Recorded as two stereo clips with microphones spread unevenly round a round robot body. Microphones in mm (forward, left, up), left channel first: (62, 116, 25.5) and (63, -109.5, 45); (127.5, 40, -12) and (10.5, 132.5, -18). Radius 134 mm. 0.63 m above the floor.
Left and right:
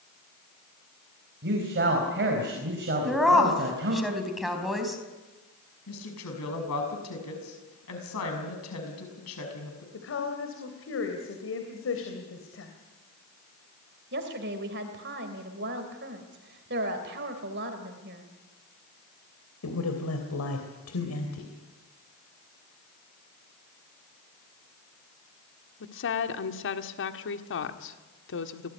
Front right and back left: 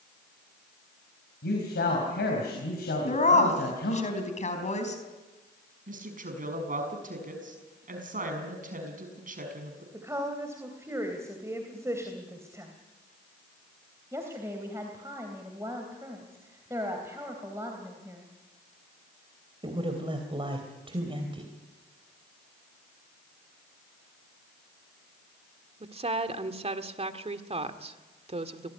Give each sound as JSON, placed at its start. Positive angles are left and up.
{"t": 1.4, "sound": "a man speaking", "azimuth_deg": -50, "distance_m": 4.5}
{"t": 3.1, "sound": "a woman speaking", "azimuth_deg": 0, "distance_m": 4.0}
{"t": 5.9, "sound": "a woman speaking", "azimuth_deg": 115, "distance_m": 5.5}
{"t": 9.9, "sound": "a woman speaking", "azimuth_deg": 70, "distance_m": 3.0}
{"t": 14.1, "sound": "a woman speaking", "azimuth_deg": -140, "distance_m": 3.0}
{"t": 19.6, "sound": "a man speaking", "azimuth_deg": 90, "distance_m": 3.0}
{"t": 25.8, "sound": "a woman speaking", "azimuth_deg": 100, "distance_m": 1.8}